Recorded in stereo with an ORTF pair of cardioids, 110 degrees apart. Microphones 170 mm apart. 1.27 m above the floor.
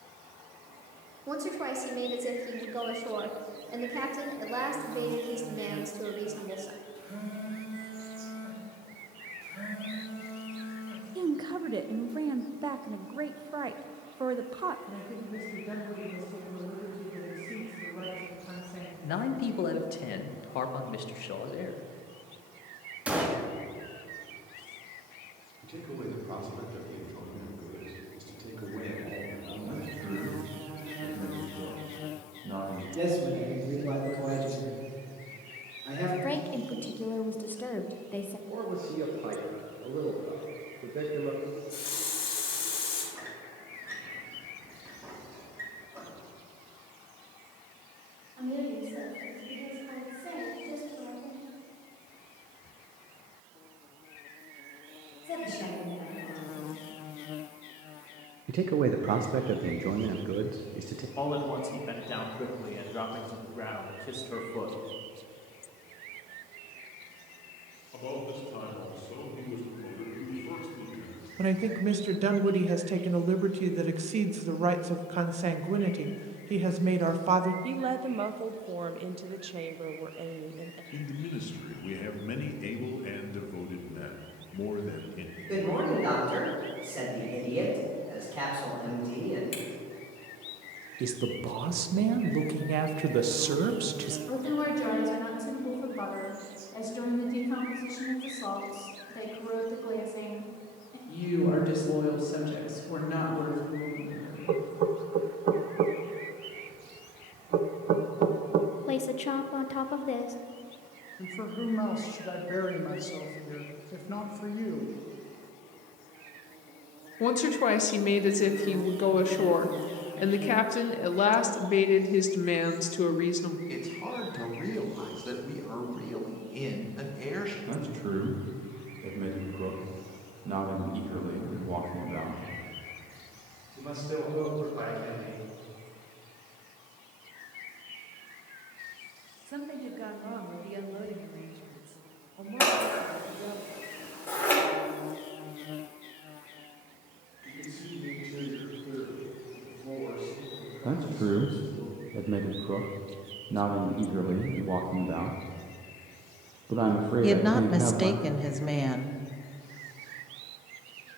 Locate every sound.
1.3 s a woman speaking: 20° right, 1.0 m
7.0 s a phone buzzing: 30° right, 3 m
11.2 s a woman speaking: 25° right, 0.6 m
14.9 s a woman speaking: straight ahead, 1.8 m
19.0 s a man speaking: 65° left, 0.9 m
23.1 s a gunshot: 10° right, 1.3 m
25.6 s a man speaking: 30° right, 2.5 m
29.6 s a man speaking: 35° right, 1.5 m
33.0 s a man speaking: 20° right, 3.5 m
36.2 s a woman speaking: 10° left, 0.9 m
38.5 s a man speaking: 50° right, 1.1 m
41.4 s a running tap: 65° left, 3.5 m
43.1 s a squeak: 15° right, 2.5 m
48.4 s a woman speaking: 45° right, 4 m
55.2 s a woman speaking: 60° left, 3.5 m
58.5 s a man speaking: 55° right, 0.6 m
61.2 s a man speaking: 15° left, 1.4 m
67.9 s a man speaking: 70° left, 2 m
71.4 s a woman speaking: 40° right, 0.7 m
77.6 s a woman speaking: 35° right, 0.6 m
80.9 s a man speaking: 50° left, 1.0 m
85.5 s a man speaking: 30° right, 4 m
89.5 s a camera shutter: 40° left, 2.5 m
91.0 s a man speaking: 70° right, 0.7 m
94.3 s a woman speaking: 20° left, 2.5 m
101.1 s a woman speaking: 55° left, 3 m
104.5 s knocking: 55° right, 0.6 m
108.9 s a woman speaking: 40° left, 0.7 m
111.2 s a man speaking: 20° left, 1.4 m
117.2 s a woman speaking: 45° left, 0.7 m
123.7 s a man speaking: 5° left, 1.2 m
127.7 s a man speaking: 45° right, 1.6 m
133.8 s a man speaking: 25° right, 3 m
139.5 s a woman speaking: 60° right, 1.2 m
142.6 s scissors: 10° left, 3 m
147.4 s a man speaking: 25° right, 2 m
150.8 s a man speaking: 25° right, 0.6 m
157.2 s a woman speaking: straight ahead, 0.7 m